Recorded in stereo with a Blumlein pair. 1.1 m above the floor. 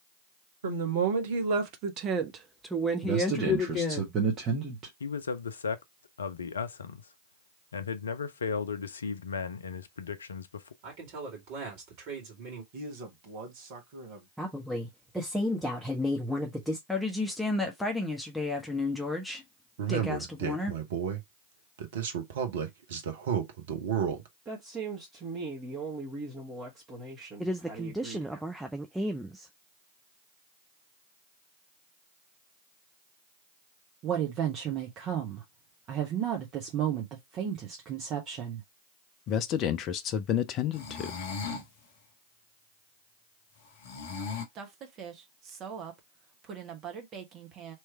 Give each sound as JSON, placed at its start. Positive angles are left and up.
{"t": 0.6, "sound": "a woman speaking", "azimuth_deg": -65, "distance_m": 1.4}
{"t": 3.0, "sound": "a man speaking", "azimuth_deg": -30, "distance_m": 1.4}
{"t": 5.0, "sound": "a man speaking", "azimuth_deg": 70, "distance_m": 0.6}
{"t": 10.8, "sound": "a man speaking", "azimuth_deg": -45, "distance_m": 2.0}
{"t": 12.7, "sound": "a man speaking", "azimuth_deg": -50, "distance_m": 1.7}
{"t": 14.4, "sound": "a woman speaking", "azimuth_deg": 0, "distance_m": 1.1}
{"t": 16.9, "sound": "a woman speaking", "azimuth_deg": 5, "distance_m": 1.0}
{"t": 19.8, "sound": "a man speaking", "azimuth_deg": -60, "distance_m": 1.1}
{"t": 24.4, "sound": "a woman speaking", "azimuth_deg": -25, "distance_m": 1.6}
{"t": 27.4, "sound": "a man speaking", "azimuth_deg": -5, "distance_m": 0.5}
{"t": 34.0, "sound": "a woman speaking", "azimuth_deg": -35, "distance_m": 1.1}
{"t": 39.3, "sound": "a man speaking", "azimuth_deg": 35, "distance_m": 0.6}
{"t": 40.7, "sound": "snoring", "azimuth_deg": 50, "distance_m": 1.0}
{"t": 44.5, "sound": "a woman speaking", "azimuth_deg": -30, "distance_m": 1.3}